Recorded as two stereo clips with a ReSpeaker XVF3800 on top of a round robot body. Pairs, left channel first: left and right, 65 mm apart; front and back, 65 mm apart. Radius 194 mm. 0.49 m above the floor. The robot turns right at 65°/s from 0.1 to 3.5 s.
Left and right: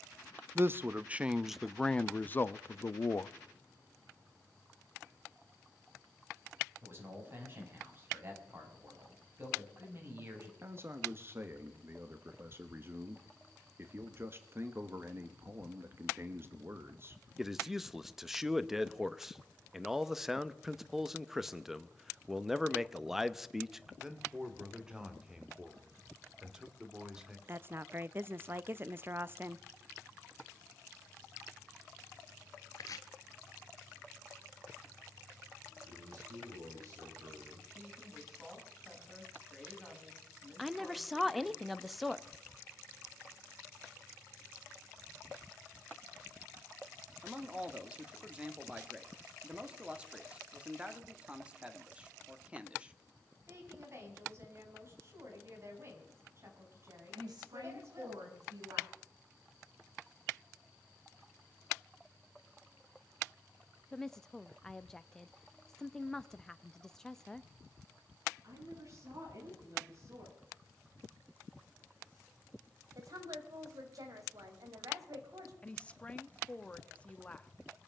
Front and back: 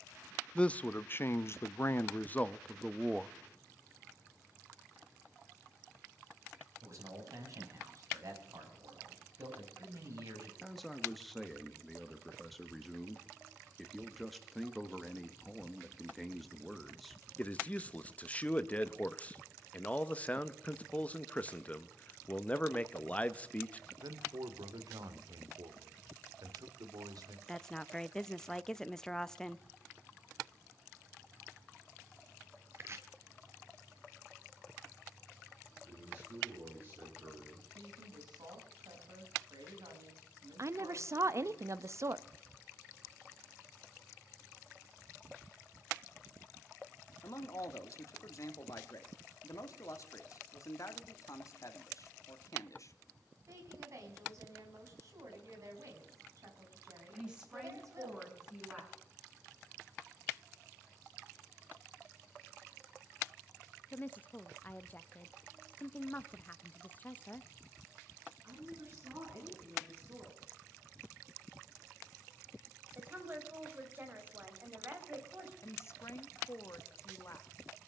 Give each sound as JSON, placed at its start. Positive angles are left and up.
{"t": 0.6, "sound": "a man speaking", "azimuth_deg": -70, "distance_m": 0.7}
{"t": 6.8, "sound": "a man speaking", "azimuth_deg": -145, "distance_m": 6.0}
{"t": 10.6, "sound": "a man speaking", "azimuth_deg": -90, "distance_m": 1.5}
{"t": 17.4, "sound": "a man speaking", "azimuth_deg": -15, "distance_m": 1.1}
{"t": 24.0, "sound": "a man speaking", "azimuth_deg": -170, "distance_m": 1.8}
{"t": 27.5, "sound": "a woman speaking", "azimuth_deg": -75, "distance_m": 0.8}
{"t": 32.7, "sound": "chopping", "azimuth_deg": 125, "distance_m": 0.7}
{"t": 35.9, "sound": "a man speaking", "azimuth_deg": -120, "distance_m": 9.0}
{"t": 37.8, "sound": "a woman speaking", "azimuth_deg": -175, "distance_m": 5.0}
{"t": 40.6, "sound": "a woman speaking", "azimuth_deg": 180, "distance_m": 0.9}
{"t": 47.2, "sound": "a man speaking", "azimuth_deg": -20, "distance_m": 1.9}
{"t": 53.5, "sound": "a woman speaking", "azimuth_deg": -140, "distance_m": 4.5}
{"t": 57.1, "sound": "a woman speaking", "azimuth_deg": -100, "distance_m": 6.0}
{"t": 63.9, "sound": "a woman speaking", "azimuth_deg": 15, "distance_m": 0.8}
{"t": 68.4, "sound": "a woman speaking", "azimuth_deg": -130, "distance_m": 10.0}
{"t": 73.0, "sound": "a woman speaking", "azimuth_deg": -120, "distance_m": 3.5}
{"t": 75.6, "sound": "a woman speaking", "azimuth_deg": 25, "distance_m": 1.5}